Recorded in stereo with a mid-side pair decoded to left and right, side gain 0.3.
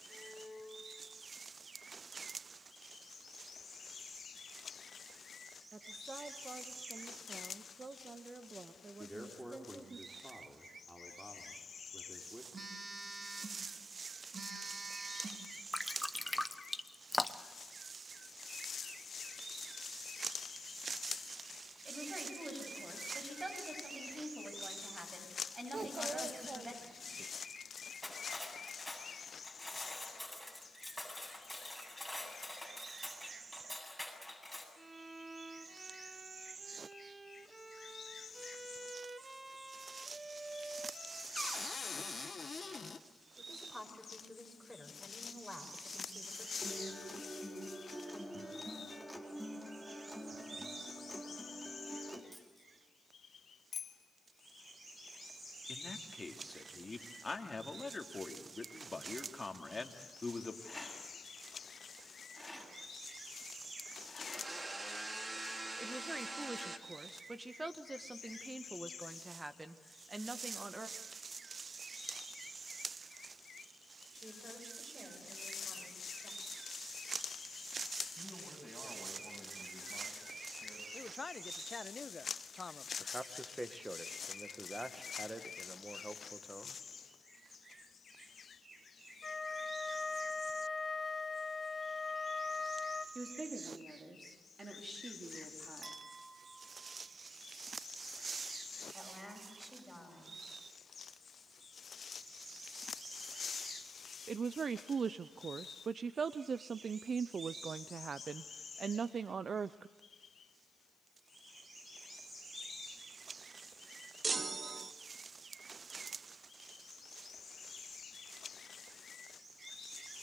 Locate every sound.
0.1 s a violin: straight ahead, 3 m
5.7 s a woman speaking: 45° right, 1.5 m
9.0 s a man speaking: 15° right, 4 m
12.5 s a phone buzzing: 50° right, 3.5 m
15.7 s dripping: straight ahead, 1.2 m
21.9 s a woman speaking: 35° right, 8.5 m
25.7 s a child speaking: 55° right, 1.4 m
28.0 s cutlery clinking: 5° right, 8 m
34.8 s a violin: 40° right, 1.1 m
41.4 s a cupboard door: 40° left, 1.2 m
43.4 s a woman speaking: straight ahead, 6 m
46.6 s a guitar: 15° right, 4 m
52.3 s a dropped coin: 30° right, 4 m
53.7 s a bicycle bell: 65° left, 3 m
55.7 s a man speaking: 25° left, 2.5 m
60.6 s a rattle: 5° left, 8.5 m
64.2 s a blender: 40° right, 2.5 m
65.8 s a woman speaking: 30° right, 1.6 m
74.1 s a woman speaking: 40° right, 9 m
78.2 s a man speaking: 5° right, 9.5 m
80.9 s a man speaking: 40° left, 1.0 m
83.0 s a man speaking: 20° right, 1.8 m
89.2 s a flute: 35° left, 1.4 m
93.2 s a woman speaking: 40° right, 4 m
95.8 s a clink: 55° right, 5 m
98.9 s a woman speaking: straight ahead, 9.5 m
104.3 s a woman speaking: 65° right, 0.5 m
114.2 s a chime: 50° right, 1.2 m